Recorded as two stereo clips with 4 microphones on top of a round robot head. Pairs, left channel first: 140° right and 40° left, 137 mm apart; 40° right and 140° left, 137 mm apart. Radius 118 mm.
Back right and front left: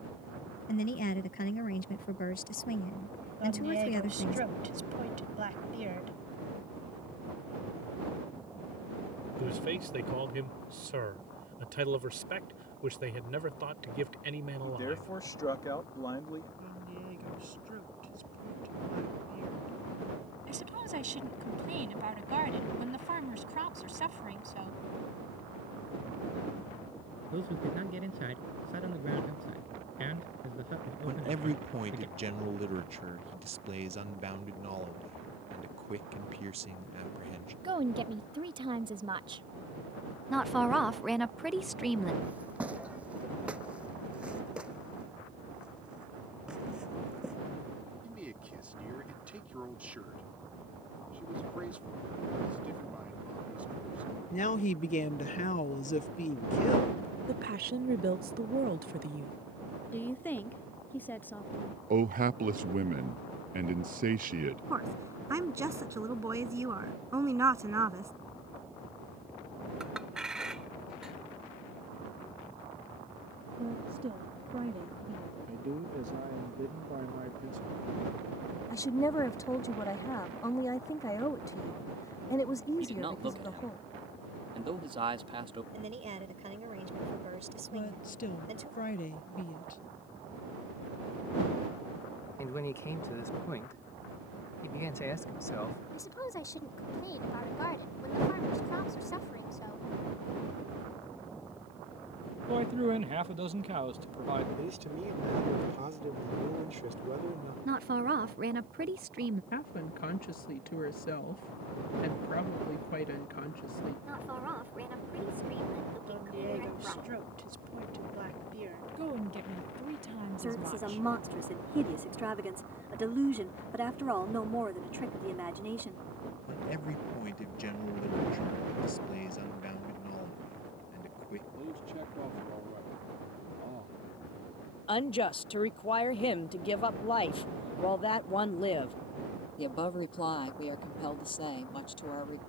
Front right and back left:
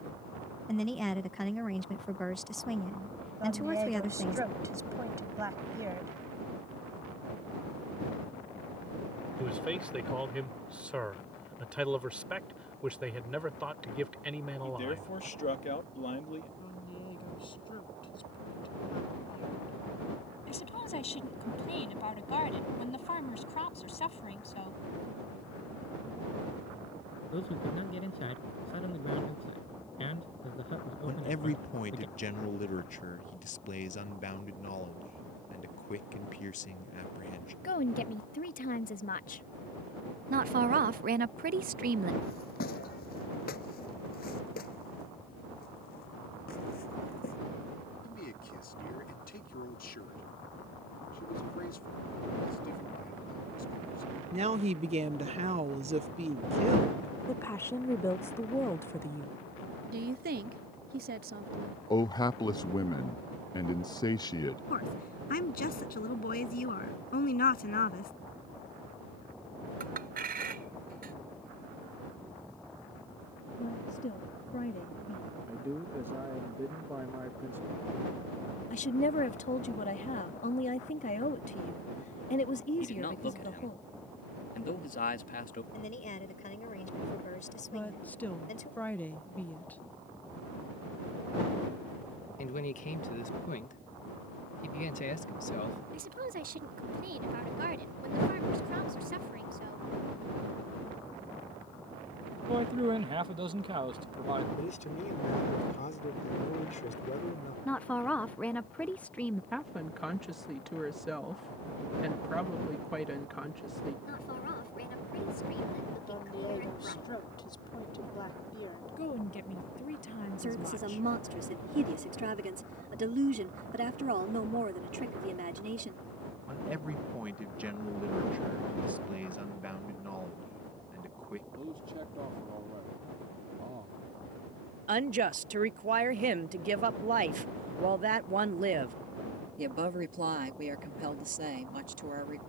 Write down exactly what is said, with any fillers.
And then he added a cunning arrangement for birds to swing on, and two or three other things. Stroked his pointed black beard. To his face they called him Sir, a title of respect which they had never thought to give to any man alive. He therefore struck out blindly. Don Diego stroked his pointed black beard. I suppose I shouldn't complain about a garden when the farmer's crops are suffering so. Those who could not get inside sat on the ground outside, and as the hut was open, on every point of general literature he displays unbounded knowledge and a quick and piercing apprehension. Go and get me three times as much. Not far off ran a pretty streamlet. Give me a kiss, dear, and take your old shirt. She was graceful, stiffened by it. Now he began to howl as if being killed. The passion rebuilds the world for the youth. Do you think? He said softly. O hapless women, and insatiate. Of course. I'm just such a little boy as you are, only not a novice. But still, Friday, me. I do as I am bidden by my principal. I should never have told you what I have, only I think I owe it to you. And it was easier he did not because look of the hole. And though his eyes passed over... And then he added a cunning arrangement for birds to swing in. But still, and to Friday be it. And when he came to this point, he began to ask himself, I suppose I shouldn't complain about a garden when the farmer's crops are suffering so. So I threw in half a dozen cows to provide... It is to me a matter of positively no interest whether or not... Not far off ran a pretty stream, half unconsciously to herself, and probably quite unconsciously. Not far off ran a pretty stream. Don Diego stroked his pointed black beard. Go and get me three times as much. This is a monstrous and hideous extravagance, a delusion, but after all, no more than a trick of the imagination. On every point of general literature he displays unbounded knowledge, and a quick... Those checked off are all right. Ah. Unjust to require him to give up life while that one lived. The above reply, we are compelled to say, much to our regret.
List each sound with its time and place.
0.7 s a woman speaking: 125° right
3.4 s a woman speaking: 70° left
9.4 s a man speaking: 60° left
14.6 s a man speaking: 75° right
16.6 s a woman speaking: 15° left
20.5 s a woman speaking: 5° left
27.3 s a man speaking: 10° left
31.1 s a man speaking: 5° right
37.6 s a woman speaking: 15° right
40.3 s a woman speaking: 130° left
42.2 s footsteps: 40° right; by 47.4 s 45° right
48.0 s a man speaking: 40° right
54.3 s a woman speaking: 175° right
57.3 s a woman speaking: 35° left
59.9 s a woman speaking: 140° left
61.9 s a man speaking: 25° left
64.7 s a woman speaking: 30° right
69.8 s a clink: 125° left
73.6 s a woman speaking: 10° right
75.5 s a man speaking: 65° left
78.7 s a woman speaking: 75° right
82.8 s a man speaking: 15° right
85.7 s a woman speaking: 5° right
87.7 s a woman speaking: 120° right
92.4 s a man speaking: 70° right
95.9 s a woman speaking: 150° left
102.5 s a man speaking: 85° left
104.6 s a man speaking: straight ahead
107.7 s a woman speaking: 40° left
109.5 s a woman speaking: 130° right
114.0 s a woman speaking: 40° right
116.1 s a woman speaking: 20° left
119.0 s a woman speaking: 5° right
120.4 s a woman speaking: 115° left
126.5 s a man speaking: 140° right
131.6 s a man speaking: 85° left
134.9 s a woman speaking: 165° left
139.6 s a woman speaking: 165° left